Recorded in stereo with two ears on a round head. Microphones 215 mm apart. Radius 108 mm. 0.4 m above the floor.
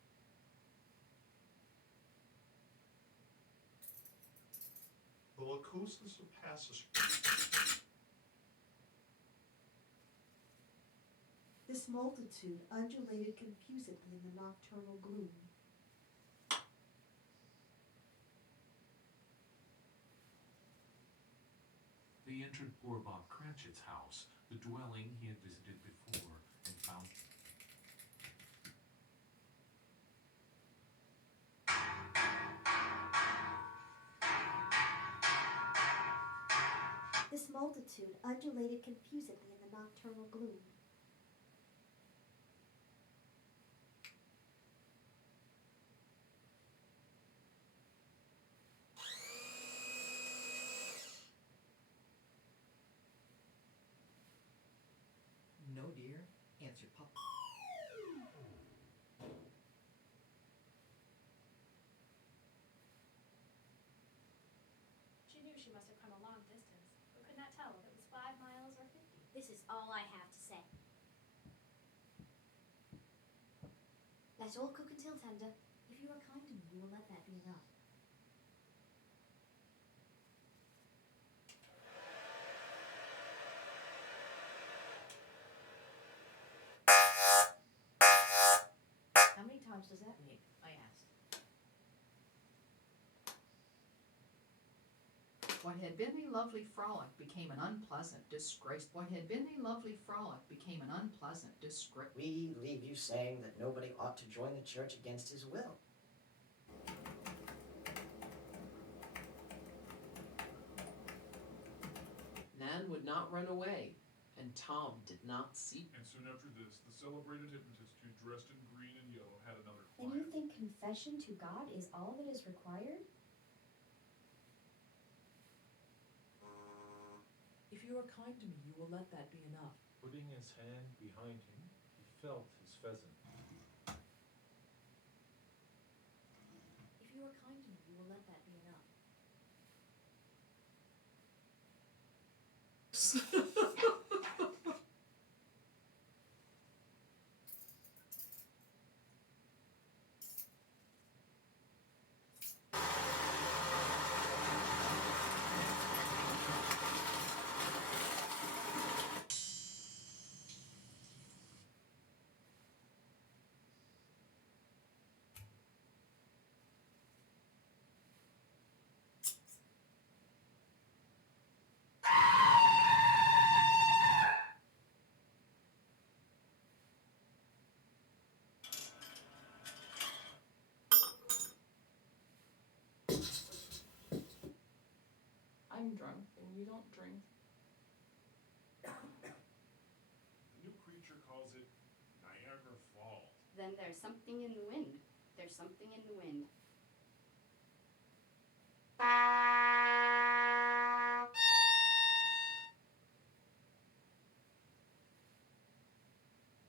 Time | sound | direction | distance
3.8 | keys jangling | 10° right (ahead or behind) | 0.6 m
5.4 | a man speaking | 10° right (ahead or behind) | 1.9 m
6.9 | a camera shutter | 5° left (ahead or behind) | 0.9 m
11.7 | a woman speaking | 25° left (ahead or behind) | 1.0 m
16.5 | a clap | 20° right (ahead or behind) | 1.8 m
22.2 | a man speaking | centre (ahead or behind) | 1.1 m
26.1 | crushing | 45° right (ahead or behind) | 0.9 m
31.7 | hammering | 10° right (ahead or behind) | 1.6 m
37.3 | a woman speaking | 15° left (ahead or behind) | 0.8 m
44.0 | a finger snap | 20° left (ahead or behind) | 0.6 m
49.0 | a blender | 25° right (ahead or behind) | 0.8 m
55.6 | a man speaking | 20° left (ahead or behind) | 1.5 m
57.1 | crushing | 30° left (ahead or behind) | 0.6 m
65.3 | a woman speaking | 40° left (ahead or behind) | 1.8 m
69.3 | a woman speaking | 10° left (ahead or behind) | 0.8 m
70.7 | footsteps | 40° left (ahead or behind) | 1.1 m
74.4 | a woman speaking | 15° left (ahead or behind) | 0.9 m
75.9 | a woman speaking | 35° left (ahead or behind) | 1.6 m
81.5 | a hair dryer | 10° right (ahead or behind) | 1.3 m
86.9 | an alarm | 10° left (ahead or behind) | 0.5 m
89.3 | a woman speaking | 30° left (ahead or behind) | 1.3 m
91.3 | a drawer | 55° left (ahead or behind) | 0.5 m
95.6 | a woman speaking | 15° right (ahead or behind) | 1.3 m
98.9 | a woman speaking | 20° right (ahead or behind) | 0.9 m
102.1 | a man speaking | 5° right (ahead or behind) | 1.9 m
106.7 | typing on a keyboard | 85° left | 0.8 m
112.5 | a woman speaking | 25° left (ahead or behind) | 1.1 m
115.9 | a man speaking | 10° left (ahead or behind) | 1.3 m
120.0 | a woman speaking | 15° right (ahead or behind) | 1.7 m
126.4 | typing on a keyboard | 30° left (ahead or behind) | 0.9 m
127.7 | a woman speaking | 35° left (ahead or behind) | 1.0 m
130.0 | a man speaking | 10° right (ahead or behind) | 0.8 m
133.2 | a drawer | 80° right | 0.8 m
137.0 | a woman speaking | 30° right (ahead or behind) | 1.2 m
142.9 | a giggle | 30° right (ahead or behind) | 0.8 m
147.5 | keys jangling | 15° left (ahead or behind) | 1.1 m
152.7 | crushing | 5° left (ahead or behind) | 0.7 m
159.3 | a chime | 60° right (ahead or behind) | 0.5 m
165.3 | a pop | 25° left (ahead or behind) | 0.5 m
169.2 | scissors | 15° left (ahead or behind) | 1.2 m
172.0 | a scream | 20° right (ahead or behind) | 0.9 m
178.6 | a dropped coin | 70° left (ahead or behind) | 1.0 m
180.9 | breaking glass | 80° right | 0.8 m
183.1 | writing | centre (ahead or behind) | 1.1 m
185.7 | a woman speaking | 20° left (ahead or behind) | 1.0 m
188.8 | a cough | 10° left (ahead or behind) | 0.8 m
190.5 | a man speaking | 10° left (ahead or behind) | 1.0 m
193.5 | a woman speaking | 10° left (ahead or behind) | 1.0 m
199.0 | a trumpet | 10° right (ahead or behind) | 1.1 m
201.3 | a violin | 5° right (ahead or behind) | 0.7 m